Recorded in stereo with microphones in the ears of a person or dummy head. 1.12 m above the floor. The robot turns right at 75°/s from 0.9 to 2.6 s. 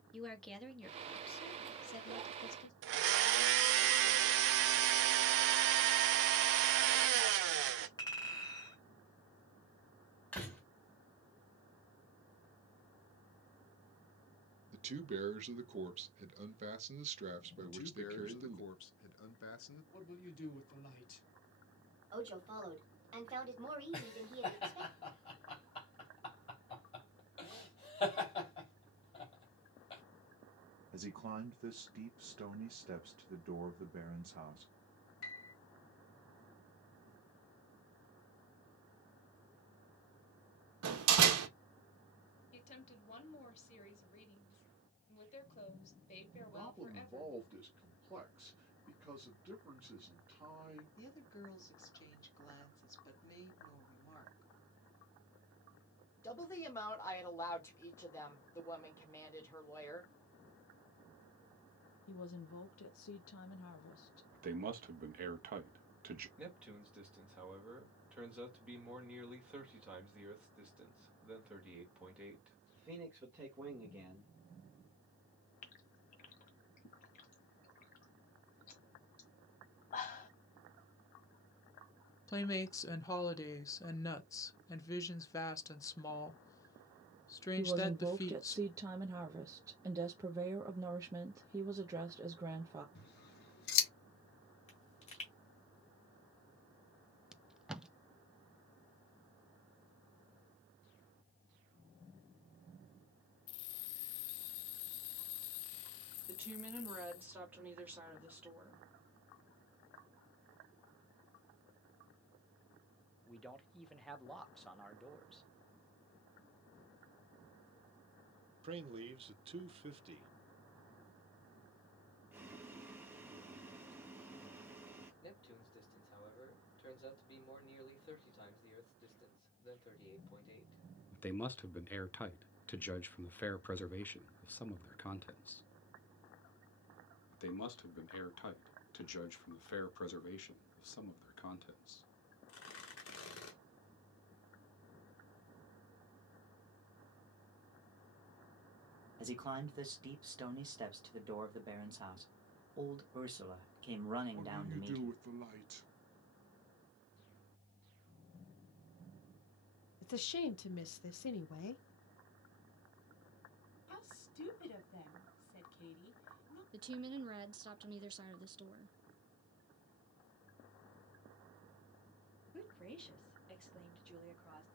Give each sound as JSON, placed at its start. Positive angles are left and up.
{"t": 0.1, "sound": "a woman speaking", "azimuth_deg": 0, "distance_m": 1.6}
{"t": 2.8, "sound": "a blender", "side_deg": -55, "distance_m": 0.7}
{"t": 8.0, "sound": "a clink", "side_deg": 15, "distance_m": 2.5}
{"t": 10.3, "sound": "a door slam", "side_deg": 5, "distance_m": 3.0}
{"t": 14.7, "sound": "a man speaking", "side_deg": -35, "distance_m": 1.3}
{"t": 17.6, "sound": "a man speaking", "side_deg": 65, "distance_m": 0.8}
{"t": 19.9, "sound": "a man speaking", "side_deg": 40, "distance_m": 2.0}
{"t": 22.1, "sound": "a woman speaking", "side_deg": -20, "distance_m": 3.0}
{"t": 23.9, "sound": "laughter", "side_deg": 30, "distance_m": 3.5}
{"t": 30.9, "sound": "a man speaking", "side_deg": -45, "distance_m": 0.9}
{"t": 35.2, "sound": "a piano", "side_deg": 60, "distance_m": 1.5}
{"t": 40.8, "sound": "a door slam", "side_deg": -75, "distance_m": 1.3}
{"t": 42.5, "sound": "a woman speaking", "side_deg": 40, "distance_m": 2.5}
{"t": 46.4, "sound": "a man speaking", "side_deg": -15, "distance_m": 2.0}
{"t": 51.0, "sound": "a woman speaking", "side_deg": 20, "distance_m": 2.0}
{"t": 56.2, "sound": "a woman speaking", "side_deg": 15, "distance_m": 2.0}
{"t": 62.1, "sound": "a woman speaking", "side_deg": 75, "distance_m": 0.8}
{"t": 64.3, "sound": "a man speaking", "side_deg": -45, "distance_m": 1.1}
{"t": 66.4, "sound": "a man speaking", "side_deg": -10, "distance_m": 2.0}
{"t": 72.7, "sound": "a man speaking", "side_deg": -10, "distance_m": 1.9}
{"t": 75.6, "sound": "a gasp", "side_deg": 45, "distance_m": 1.5}
{"t": 82.3, "sound": "a woman speaking", "side_deg": 20, "distance_m": 0.9}
{"t": 87.6, "sound": "a woman speaking", "side_deg": -15, "distance_m": 0.8}
{"t": 93.0, "sound": "scissors", "side_deg": 50, "distance_m": 1.5}
{"t": 94.7, "sound": "a pop", "side_deg": 30, "distance_m": 2.5}
{"t": 97.3, "sound": "tape being pulled", "side_deg": 0, "distance_m": 0.7}
{"t": 103.5, "sound": "keys jangling", "side_deg": 55, "distance_m": 0.5}
{"t": 106.3, "sound": "a woman speaking", "side_deg": -10, "distance_m": 2.5}
{"t": 113.3, "sound": "a man speaking", "side_deg": 0, "distance_m": 1.0}
{"t": 118.6, "sound": "a man speaking", "side_deg": -30, "distance_m": 1.0}
{"t": 122.3, "sound": "boiling", "side_deg": -10, "distance_m": 0.9}
{"t": 125.2, "sound": "a man speaking", "side_deg": 20, "distance_m": 3.0}
{"t": 131.1, "sound": "a man speaking", "side_deg": 10, "distance_m": 0.6}
{"t": 137.3, "sound": "a man speaking", "side_deg": 70, "distance_m": 1.3}
{"t": 142.5, "sound": "tearing paper", "side_deg": 65, "distance_m": 1.7}
{"t": 149.2, "sound": "a man speaking", "side_deg": -20, "distance_m": 1.6}
{"t": 154.3, "sound": "a man speaking", "side_deg": -55, "distance_m": 0.9}
{"t": 160.0, "sound": "a woman speaking", "side_deg": 85, "distance_m": 0.6}
{"t": 163.9, "sound": "a woman speaking", "side_deg": 80, "distance_m": 1.7}
{"t": 166.7, "sound": "a woman speaking", "side_deg": -20, "distance_m": 0.6}
{"t": 172.5, "sound": "a woman speaking", "side_deg": 5, "distance_m": 2.0}